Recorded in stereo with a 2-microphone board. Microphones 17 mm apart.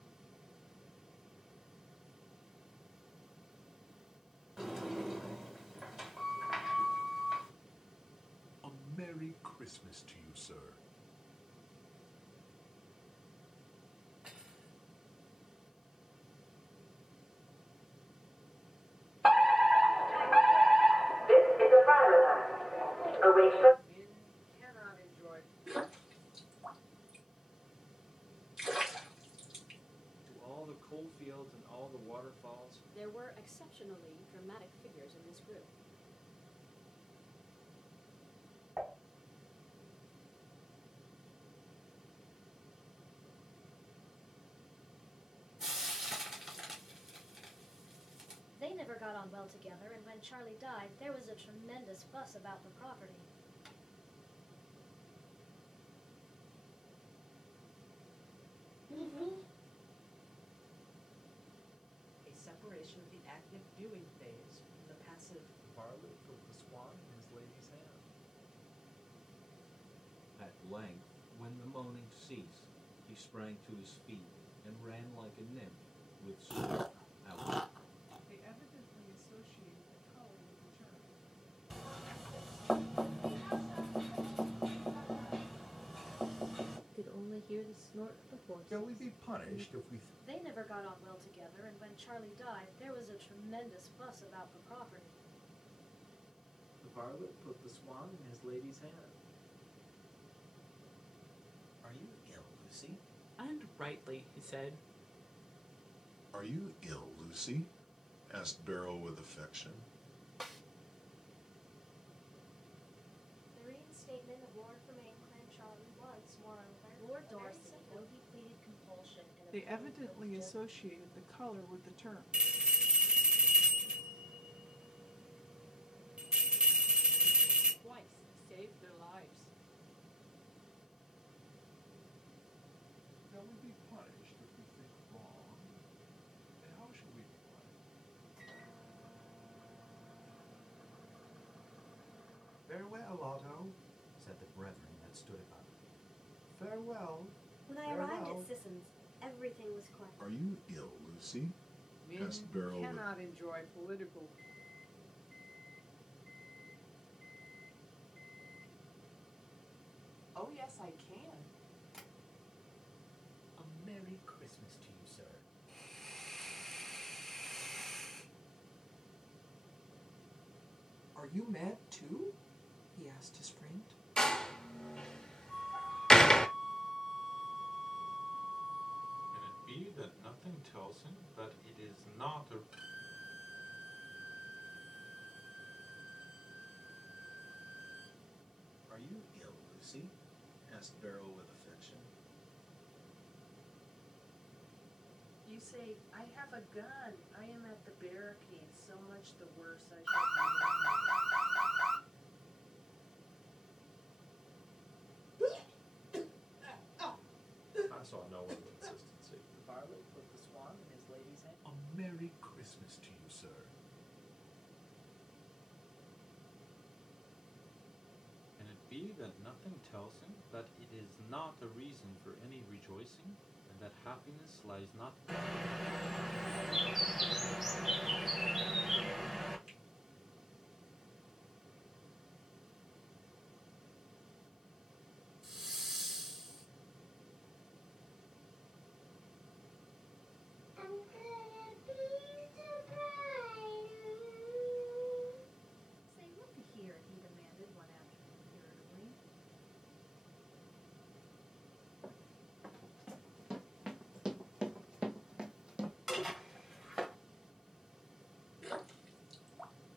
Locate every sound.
4.6 s a sliding door: 30° right (ahead or behind), 1.7 m
8.6 s a man speaking: 15° left (ahead or behind), 0.8 m
14.2 s cutlery clinking: 75° right (ahead or behind), 1.6 m
19.2 s a fire alarm: 10° right (ahead or behind), 1.7 m
23.8 s a man speaking: 20° right (ahead or behind), 1.7 m
25.7 s a splash: 35° right (ahead or behind), 3 m
30.3 s a man speaking: 25° right (ahead or behind), 1.1 m
32.9 s a woman speaking: 25° left (ahead or behind), 0.9 m
38.8 s dishes clattering: 65° right (ahead or behind), 2 m
45.6 s frying: 25° right (ahead or behind), 2.5 m
48.5 s a woman speaking: 45° right (ahead or behind), 1.4 m
53.6 s tapping: centre (ahead or behind), 2.5 m
58.9 s a child speaking: 65° right (ahead or behind), 1.4 m
62.2 s a man speaking: 45° right (ahead or behind), 1.9 m
65.6 s a man speaking: 20° left (ahead or behind), 1.1 m
70.4 s a man speaking: 15° left (ahead or behind), 1.6 m
76.5 s chewing: 15° right (ahead or behind), 0.6 m
78.3 s a woman speaking: 20° right (ahead or behind), 3 m
81.7 s knocking: 5° right (ahead or behind), 1.5 m
86.9 s a woman speaking: 35° right (ahead or behind), 0.9 m
88.7 s a man speaking: 15° left (ahead or behind), 1.2 m
90.2 s a woman speaking: 10° right (ahead or behind), 1.2 m
96.8 s a man speaking: 35° right (ahead or behind), 3 m
101.8 s a man speaking: 50° right (ahead or behind), 2 m
103.4 s a woman speaking: 30° right (ahead or behind), 1.0 m
106.3 s a man speaking: 40° right (ahead or behind), 1.0 m
110.4 s a snare drum: centre (ahead or behind), 0.7 m
113.5 s a woman speaking: 35° right (ahead or behind), 1.4 m
117.0 s a woman speaking: 40° right (ahead or behind), 1.9 m
119.5 s a woman speaking: 15° right (ahead or behind), 0.8 m
122.3 s a bell: 60° right (ahead or behind), 0.5 m
127.8 s a woman speaking: 25° right (ahead or behind), 0.9 m
133.3 s a man speaking: 55° right (ahead or behind), 2.5 m
138.4 s a microwave: 50° right (ahead or behind), 3 m
142.7 s a man speaking: 20° left (ahead or behind), 1.3 m
147.7 s a woman speaking: 55° right (ahead or behind), 2 m
150.2 s a man speaking: 15° right (ahead or behind), 3 m
152.0 s a man speaking: 25° left (ahead or behind), 0.8 m
154.4 s a microwave: 10° left (ahead or behind), 1.1 m
160.3 s a woman speaking: 30° right (ahead or behind), 2.5 m
161.9 s tapping: 20° right (ahead or behind), 2 m
163.6 s a man speaking: 20° left (ahead or behind), 1.4 m
165.7 s a hiss: 15° left (ahead or behind), 0.6 m
171.2 s a woman speaking: 5° right (ahead or behind), 2 m
174.2 s a door slam: 45° left (ahead or behind), 0.8 m
175.5 s a flute: 40° right (ahead or behind), 3 m
179.3 s a man speaking: 30° right (ahead or behind), 3 m
182.7 s a violin: 65° right (ahead or behind), 1.0 m
188.9 s a man speaking: 40° right (ahead or behind), 1.9 m
195.4 s a woman speaking: 30° right (ahead or behind), 2.5 m
200.1 s an alarm: 5° right (ahead or behind), 1.1 m
205.4 s a shout: 45° right (ahead or behind), 1.7 m
207.9 s a man speaking: 5° left (ahead or behind), 2.0 m
209.6 s a man speaking: 60° right (ahead or behind), 2 m
211.7 s a man speaking: 15° right (ahead or behind), 1.5 m
218.6 s a man speaking: 25° left (ahead or behind), 0.8 m
225.3 s a bird: 10° right (ahead or behind), 3 m
229.7 s a finger snap: 45° right (ahead or behind), 3.5 m
235.4 s a hiss: 30° right (ahead or behind), 1.0 m
240.8 s singing: 80° right, 1.5 m
246.1 s a woman speaking: 45° right (ahead or behind), 3.5 m
252.0 s running footsteps: 45° right (ahead or behind), 2.5 m; by 256.0 s 65° right (ahead or behind), 1.0 m
256.1 s dishes clattering: 20° right (ahead or behind), 2.5 m
258.6 s a splash: 10° right (ahead or behind), 1.1 m